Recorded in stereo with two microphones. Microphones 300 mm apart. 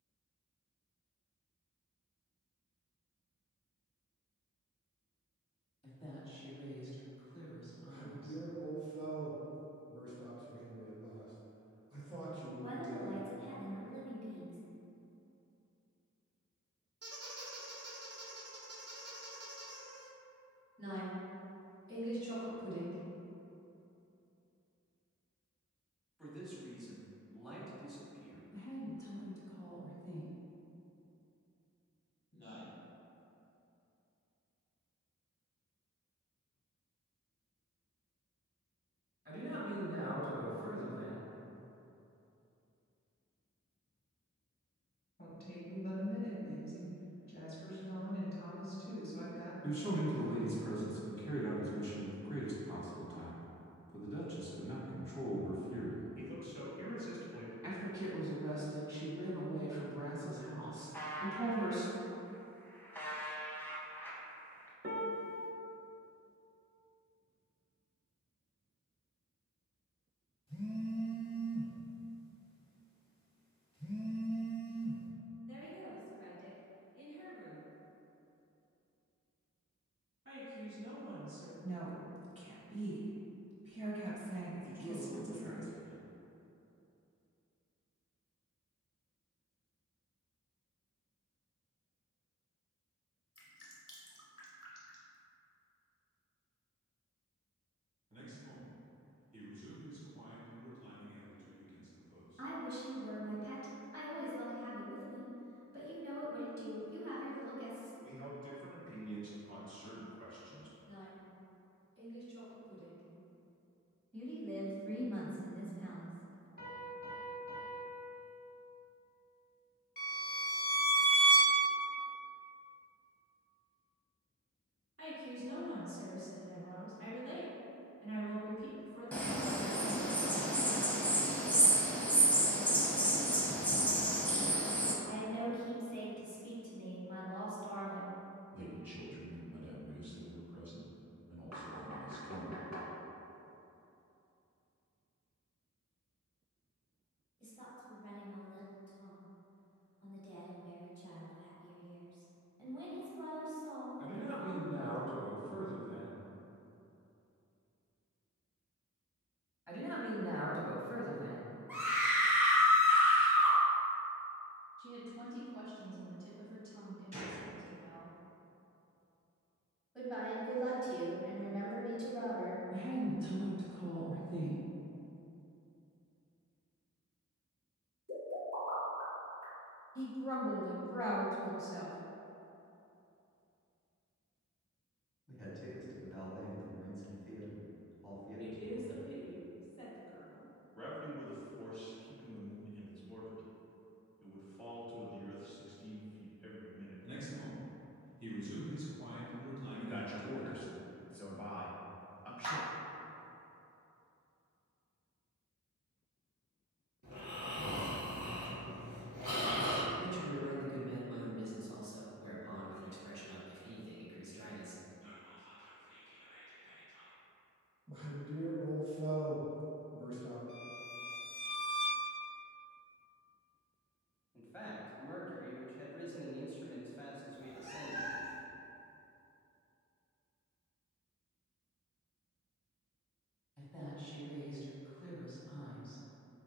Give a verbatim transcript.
At that she raised her quivering arms. "Dear old fellow," burst Doctor Henry at last, "I thought you were Why do dead." the lights of heaven hurt living beings? Nine. English chocolate pudding. For this reason, light disappeared. I hadn't time to call or think. Nine. I do not mean now to go further than... Won't take me but a minute, Lindsay. Jasper's gone and Thomas too, so I've got... He was shown into the lady's presence and carried out his mission with the greatest possible tact, for the Duchess could not control her fury. He looked so irresistibly... After Kit was arrested, she ran away from Brass's house and told her... There he goes, cried Dick. In her room. I accuse no one, sir. No, it can't be. Pierre kept saying he kissed with her. Next moment, he resumed his quiet and reclining attitude against the post. I wish you were my pet. I always love to have you with me. But you know it wouldn't do. You have your little guests. We held different opinions upon certain questions. Nine. English chocolate pudding. Beauty lived three months in this palace. I accuse no one, sir, said Ambrose. I relate, and I will repeat before the... I have no keepsake to speak to me, my lost darling. Lady Chiltern and Madame Goesler were present, and also Miss Kilmer. His thoughts were running on little Tom, on the dead and buried child of happier years. And when his father saw... I do not mean now to go further than... I do not mean now to go further than... She had twenty questions on the tip of her tongue and Mister Powell. Goodbye and good luck to you, and remember me to Robert. I hadn't time to call or think. He grumbled and growled to himself. We had tickets to the ballet at the Mariinsky Theater. All theater. It is a pity, said the Colonel. Gravity were the force keeping the moon in its orbit. It would fall toward the Earth sixteen feet every minute. Next moment, he resumed his quiet and reclining... Got your orders. So have I. I'm sure... Richard reminded the good man of my own business also, whereupon, with an expression of, if anything, increased dryness. My dear old fellow, burst out. In fact, Mercury, which had risen in the instrument as fast as we had ascended. At that she raised her quivering eyes.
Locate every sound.
5.8 s a woman speaking: 20° left (ahead or behind), 1.1 m
7.8 s a man speaking: 15° right (ahead or behind), 1.8 m
12.6 s a woman speaking: 25° right (ahead or behind), 1.2 m
17.0 s a squeak: 55° right (ahead or behind), 0.8 m
20.8 s a woman speaking: 35° right (ahead or behind), 1.9 m
26.2 s a man speaking: centre (ahead or behind), 1.2 m
28.5 s a woman speaking: 10° left (ahead or behind), 0.9 m
32.3 s a man speaking: 30° left (ahead or behind), 1.5 m
39.2 s a man speaking: 35° right (ahead or behind), 1.7 m
45.2 s a woman speaking: 30° left (ahead or behind), 1.4 m
49.6 s a man speaking: 20° right (ahead or behind), 1.2 m
56.1 s a man speaking: 30° right (ahead or behind), 1.1 m
57.6 s a woman speaking: 10° right (ahead or behind), 1.3 m
60.9 s a buzzer: 5° left (ahead or behind), 0.5 m
64.8 s a piano: 40° right (ahead or behind), 0.6 m
70.5 s a phone buzzing: 20° left (ahead or behind), 0.8 m
75.5 s a woman speaking: 50° right (ahead or behind), 1.6 m
80.2 s a woman speaking: 40° right (ahead or behind), 1.6 m
81.6 s a woman speaking: 20° right (ahead or behind), 1.0 m
84.7 s a man speaking: 10° right (ahead or behind), 1.0 m
93.3 s dripping: 45° left (ahead or behind), 1.2 m
98.1 s a man speaking: 25° right (ahead or behind), 1.6 m
102.4 s a woman speaking: 35° right (ahead or behind), 1.6 m
108.0 s a man speaking: 55° right (ahead or behind), 1.6 m
110.8 s a woman speaking: 50° right (ahead or behind), 1.8 m
114.1 s a woman speaking: 5° left (ahead or behind), 1.0 m
116.6 s a piano: 30° left (ahead or behind), 1.1 m
120.0 s a violin: 35° left (ahead or behind), 0.5 m
125.0 s a woman speaking: 45° right (ahead or behind), 1.9 m
129.1 s a bird: 5° left (ahead or behind), 0.6 m
135.0 s a woman speaking: 30° left (ahead or behind), 1.1 m
138.5 s a man speaking: 5° right (ahead or behind), 1.8 m
141.5 s knocking: 65° right (ahead or behind), 1.6 m
147.4 s a woman speaking: 25° left (ahead or behind), 1.3 m
152.6 s a woman speaking: 15° right (ahead or behind), 1.4 m
154.0 s a man speaking: 40° right (ahead or behind), 2.0 m
159.7 s a man speaking: 10° right (ahead or behind), 1.6 m
161.7 s a scream: 5° right (ahead or behind), 1.6 m
164.8 s a woman speaking: 20° right (ahead or behind), 1.2 m
167.1 s a gunshot: 25° right (ahead or behind), 1.9 m
169.9 s a woman speaking: centre (ahead or behind), 1.6 m
172.7 s a woman speaking: 20° right (ahead or behind), 1.0 m
178.1 s a pop: 55° right (ahead or behind), 1.9 m
179.9 s a woman speaking: 10° left (ahead or behind), 0.9 m
185.3 s a man speaking: centre (ahead or behind), 1.9 m
188.4 s a woman speaking: 20° left (ahead or behind), 1.3 m
190.8 s a man speaking: 5° left (ahead or behind), 0.9 m
197.0 s a man speaking: 25° right (ahead or behind), 1.4 m
199.7 s a man speaking: 5° left (ahead or behind), 1.0 m
202.4 s a clap: 25° right (ahead or behind), 1.1 m
207.0 s snoring: 80° right, 1.6 m
209.9 s a man speaking: 20° right (ahead or behind), 1.3 m
215.0 s whispering: 25° right (ahead or behind), 1.6 m
217.9 s a man speaking: 20° right (ahead or behind), 0.9 m
220.5 s a violin: 60° right (ahead or behind), 1.3 m
224.3 s a man speaking: 5° left (ahead or behind), 1.0 m
227.3 s a cat meowing: 20° right (ahead or behind), 0.5 m
233.6 s a woman speaking: 5° left (ahead or behind), 1.8 m